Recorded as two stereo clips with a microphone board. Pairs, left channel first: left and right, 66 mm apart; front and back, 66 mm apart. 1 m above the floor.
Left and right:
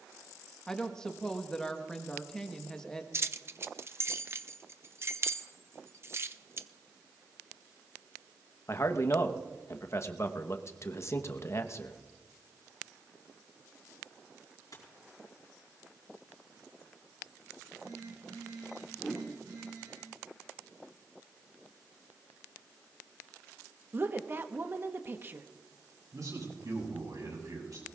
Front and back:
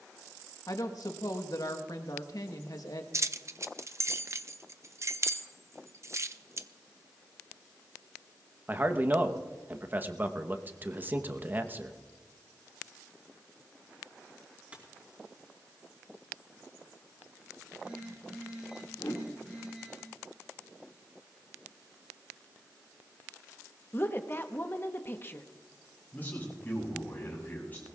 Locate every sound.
0.7 s a woman speaking: 10° left, 1.2 m
3.1 s keys jangling: 135° right, 0.5 m
8.7 s a man speaking: 125° left, 0.9 m
14.7 s a dropped coin: 110° left, 3.5 m
17.6 s a phone buzzing: 105° right, 9.5 m
19.0 s a whoosh: straight ahead, 2 m
23.9 s a woman speaking: 45° right, 1.0 m
26.1 s a man speaking: 65° right, 8 m